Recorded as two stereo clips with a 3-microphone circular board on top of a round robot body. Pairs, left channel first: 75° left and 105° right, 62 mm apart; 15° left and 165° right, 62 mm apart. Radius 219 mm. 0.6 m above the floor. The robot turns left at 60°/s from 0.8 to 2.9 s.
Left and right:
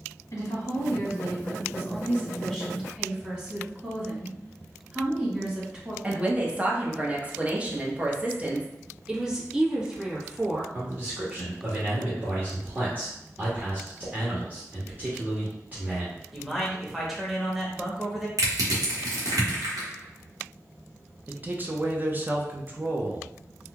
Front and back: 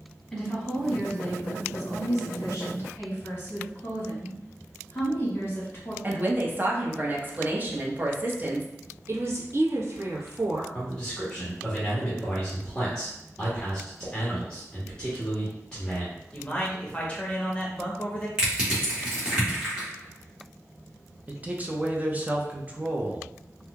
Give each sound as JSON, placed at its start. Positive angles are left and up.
{"t": 0.3, "sound": "a woman speaking", "azimuth_deg": 90, "distance_m": 1.9}
{"t": 6.0, "sound": "a woman speaking", "azimuth_deg": -155, "distance_m": 1.1}
{"t": 9.1, "sound": "a woman speaking", "azimuth_deg": 180, "distance_m": 1.3}
{"t": 10.7, "sound": "a man speaking", "azimuth_deg": -55, "distance_m": 1.5}
{"t": 16.3, "sound": "a man speaking", "azimuth_deg": -20, "distance_m": 1.2}
{"t": 18.4, "sound": "crushing", "azimuth_deg": -90, "distance_m": 1.4}
{"t": 21.3, "sound": "a man speaking", "azimuth_deg": -130, "distance_m": 0.9}